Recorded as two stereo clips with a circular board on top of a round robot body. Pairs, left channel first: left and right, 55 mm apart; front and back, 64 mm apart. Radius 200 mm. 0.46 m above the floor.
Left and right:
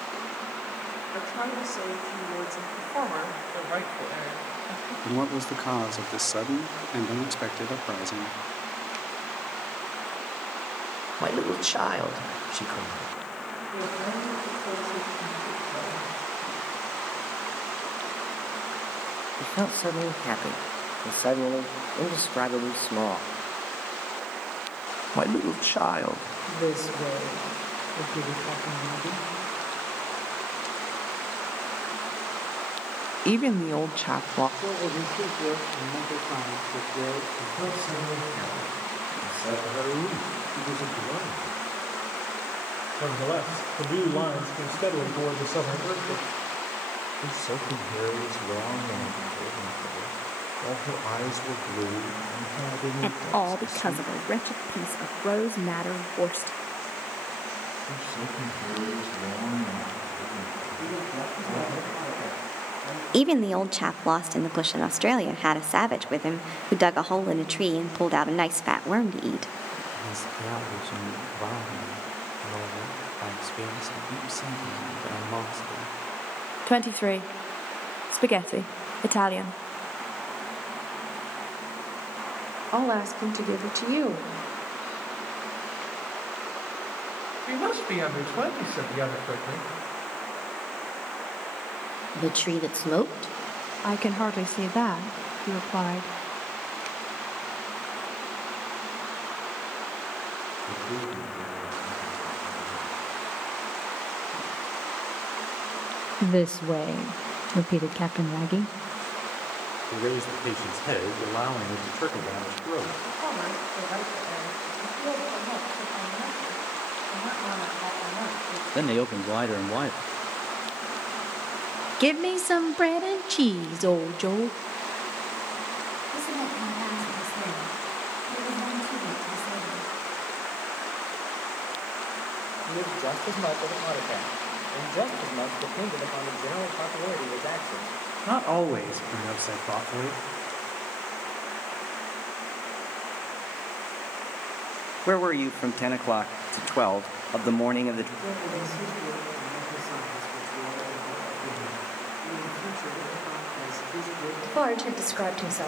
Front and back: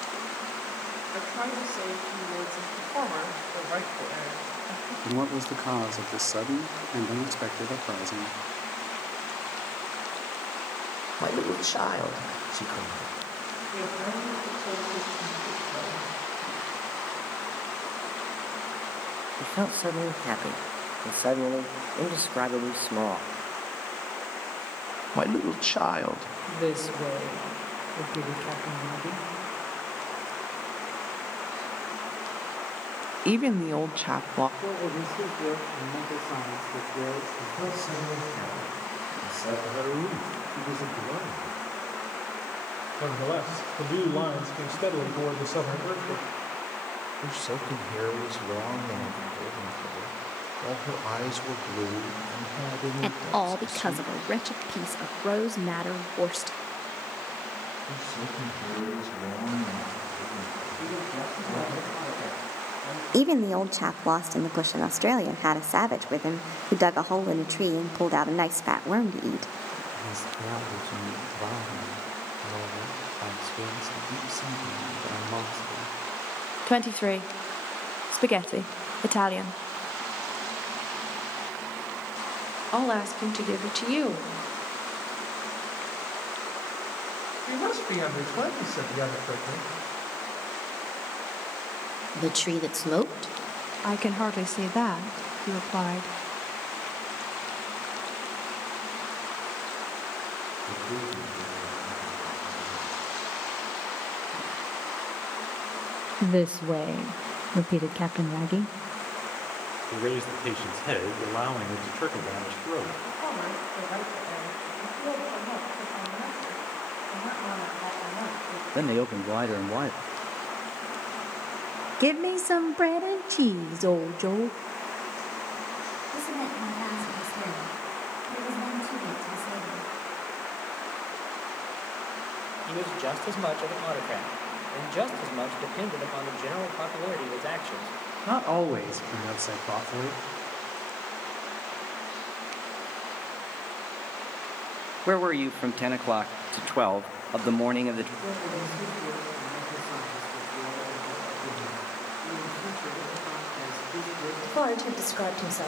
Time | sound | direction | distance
1.1 | a woman speaking | 115° left | 3 m
2.8 | a woman speaking | 135° right | 3 m
5.0 | a man speaking | 175° left | 1.4 m
11.2 | a man speaking | 10° right | 2 m
13.7 | a woman speaking | 85° right | 10 m
19.4 | a man speaking | 130° left | 1.5 m
25.1 | a man speaking | 65° left | 1.3 m
26.5 | a woman speaking | 85° left | 3 m
33.2 | a woman speaking | 135° left | 1.2 m
34.6 | a man speaking | 20° right | 2 m
37.4 | a man speaking | 25° right | 8 m
39.6 | a man speaking | 160° left | 2 m
43.0 | a man speaking | 40° left | 3 m
47.2 | a man speaking | 90° left | 2.5 m
53.0 | a woman speaking | 90° left | 0.8 m
57.9 | a man speaking | 25° right | 6.5 m
60.8 | a man speaking | 75° right | 4.5 m
63.1 | a woman speaking | 165° right | 1.2 m
70.0 | a man speaking | 175° left | 3 m
76.7 | a woman speaking | 55° left | 1.2 m
82.7 | a woman speaking | 85° right | 2 m
87.5 | a woman speaking | 30° right | 3.5 m
92.2 | a woman speaking | 80° left | 1.3 m
93.8 | a woman speaking | 65° left | 1.3 m
100.7 | a man speaking | 40° right | 8 m
106.2 | a woman speaking | 140° left | 0.8 m
109.9 | a man speaking | 65° left | 2.5 m
113.0 | a woman speaking | 35° right | 4.5 m
118.8 | a man speaking | 160° left | 0.9 m
122.0 | a woman speaking | 175° right | 0.9 m
126.1 | a woman speaking | 55° right | 5.5 m
132.7 | a man speaking | 85° left | 2.5 m
138.3 | a man speaking | 140° right | 1.9 m
145.1 | a man speaking | 120° left | 1.2 m
148.2 | a man speaking | 110° right | 7.5 m
154.4 | a woman speaking | 15° right | 3.5 m